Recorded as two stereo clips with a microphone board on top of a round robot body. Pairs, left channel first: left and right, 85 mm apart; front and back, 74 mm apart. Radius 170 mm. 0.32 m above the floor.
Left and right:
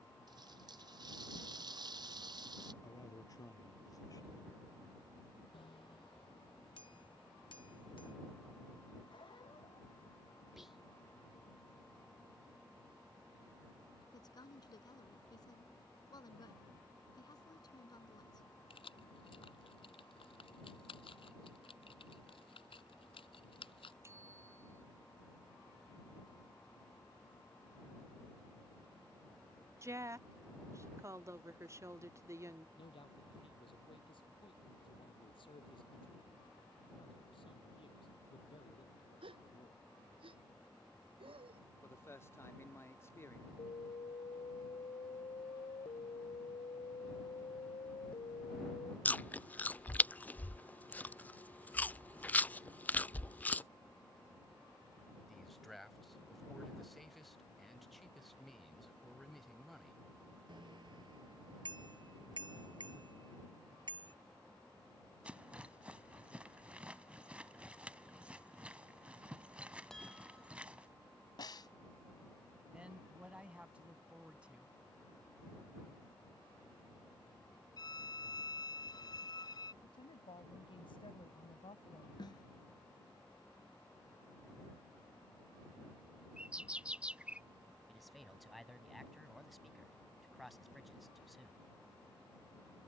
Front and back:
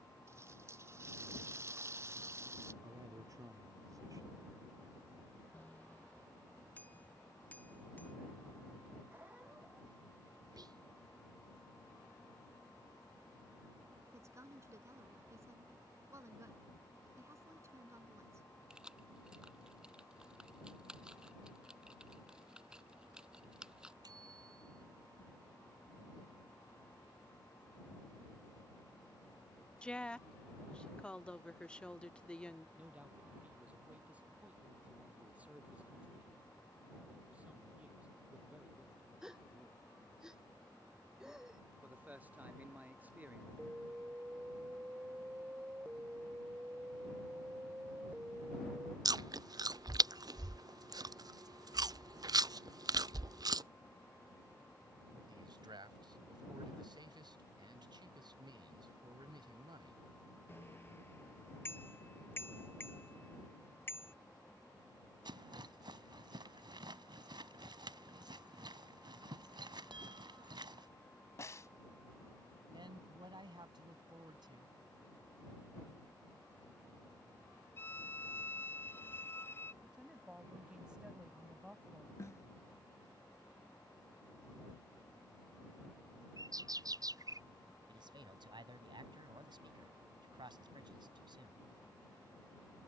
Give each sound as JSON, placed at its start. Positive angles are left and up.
{"t": 0.3, "sound": "a running tap", "azimuth_deg": -125}
{"t": 2.8, "sound": "a man speaking", "azimuth_deg": 135}
{"t": 5.5, "sound": "a bicycle bell", "azimuth_deg": 70}
{"t": 9.1, "sound": "a squeak", "azimuth_deg": 115}
{"t": 10.6, "sound": "whispering", "azimuth_deg": -175}
{"t": 14.1, "sound": "a woman speaking", "azimuth_deg": 130}
{"t": 18.7, "sound": "keys jangling", "azimuth_deg": 100}
{"t": 24.0, "sound": "a bicycle bell", "azimuth_deg": -150}
{"t": 29.8, "sound": "a woman speaking", "azimuth_deg": -70}
{"t": 32.8, "sound": "a man speaking", "azimuth_deg": 105}
{"t": 39.2, "sound": "a gasp", "azimuth_deg": -100}
{"t": 41.8, "sound": "a man speaking", "azimuth_deg": 125}
{"t": 43.6, "sound": "an alarm", "azimuth_deg": 110}
{"t": 49.0, "sound": "chewing", "azimuth_deg": 160}
{"t": 55.3, "sound": "a man speaking", "azimuth_deg": 180}
{"t": 60.5, "sound": "a bicycle bell", "azimuth_deg": -60}
{"t": 65.2, "sound": "a rattle", "azimuth_deg": -165}
{"t": 69.9, "sound": "a chime", "azimuth_deg": 175}
{"t": 71.4, "sound": "a snare drum", "azimuth_deg": 50}
{"t": 72.7, "sound": "a woman speaking", "azimuth_deg": -165}
{"t": 77.8, "sound": "a violin", "azimuth_deg": 55}
{"t": 79.8, "sound": "a woman speaking", "azimuth_deg": 100}
{"t": 82.2, "sound": "a snare drum", "azimuth_deg": 55}
{"t": 86.4, "sound": "a bird", "azimuth_deg": -165}
{"t": 87.9, "sound": "a man speaking", "azimuth_deg": 180}